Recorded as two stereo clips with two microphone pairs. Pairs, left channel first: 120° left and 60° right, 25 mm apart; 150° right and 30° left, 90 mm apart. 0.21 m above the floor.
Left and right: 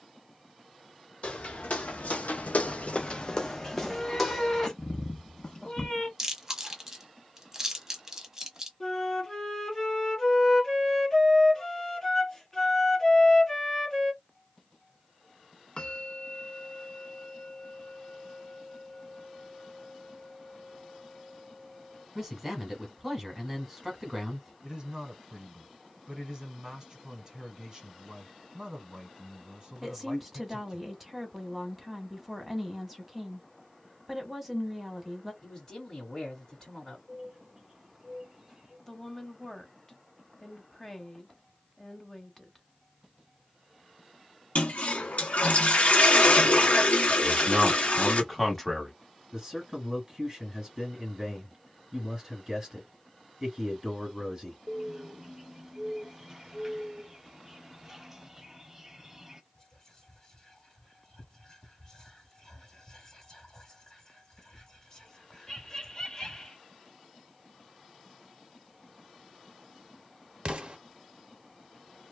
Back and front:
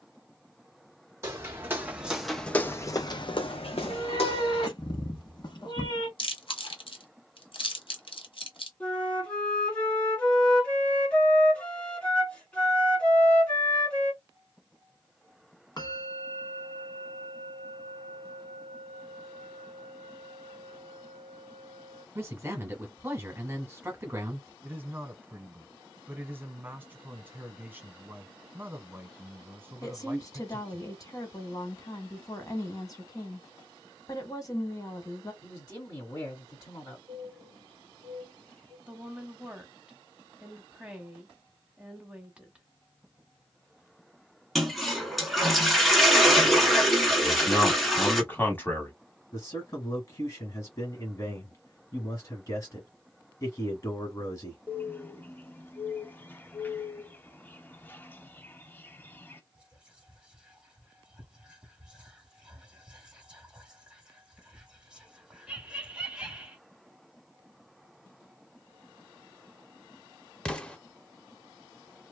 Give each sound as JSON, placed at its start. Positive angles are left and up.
{"t": 1.2, "sound": "footsteps", "azimuth_deg": 90, "distance_m": 1.0}
{"t": 3.7, "sound": "a cat meowing", "azimuth_deg": 180, "distance_m": 0.9}
{"t": 6.2, "sound": "chewing", "azimuth_deg": -130, "distance_m": 1.0}
{"t": 8.8, "sound": "a flute", "azimuth_deg": 160, "distance_m": 1.7}
{"t": 15.8, "sound": "a bell", "azimuth_deg": 170, "distance_m": 0.9}
{"t": 22.1, "sound": "a man speaking", "azimuth_deg": 15, "distance_m": 1.3}
{"t": 24.6, "sound": "a man speaking", "azimuth_deg": -20, "distance_m": 1.4}
{"t": 29.8, "sound": "a woman speaking", "azimuth_deg": -145, "distance_m": 1.1}
{"t": 35.4, "sound": "a man speaking", "azimuth_deg": -175, "distance_m": 1.9}
{"t": 37.1, "sound": "a bird", "azimuth_deg": -90, "distance_m": 1.4}
{"t": 38.9, "sound": "a woman speaking", "azimuth_deg": 85, "distance_m": 1.0}
{"t": 44.5, "sound": "a toilet flushing", "azimuth_deg": 120, "distance_m": 1.0}
{"t": 47.2, "sound": "a man speaking", "azimuth_deg": 180, "distance_m": 1.2}
{"t": 49.3, "sound": "a man speaking", "azimuth_deg": -125, "distance_m": 1.4}
{"t": 54.7, "sound": "a bird", "azimuth_deg": -120, "distance_m": 0.6}
{"t": 59.5, "sound": "whispering", "azimuth_deg": 100, "distance_m": 1.2}
{"t": 65.5, "sound": "laughter", "azimuth_deg": 95, "distance_m": 1.3}
{"t": 70.5, "sound": "an explosion", "azimuth_deg": -75, "distance_m": 0.6}